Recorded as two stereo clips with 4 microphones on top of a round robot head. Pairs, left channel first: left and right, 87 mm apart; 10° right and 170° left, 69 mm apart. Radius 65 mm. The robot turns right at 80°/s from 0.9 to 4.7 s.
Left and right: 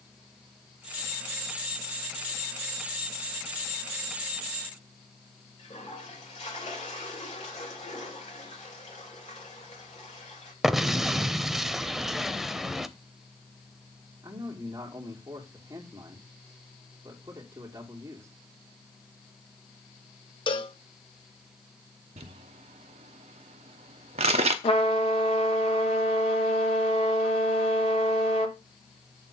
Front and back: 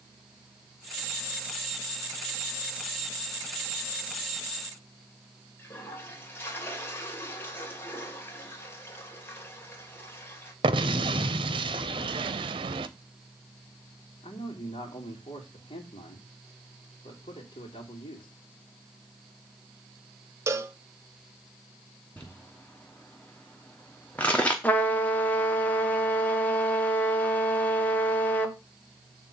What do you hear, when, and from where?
5.6 s a toilet flushing: 45° left, 2.5 m
10.6 s an explosion: 175° right, 0.7 m
14.2 s a man speaking: 25° right, 2.5 m
20.5 s a cowbell: 120° left, 1.0 m
22.2 s crumpling: 90° right, 0.9 m
24.6 s a trumpet: 55° left, 1.5 m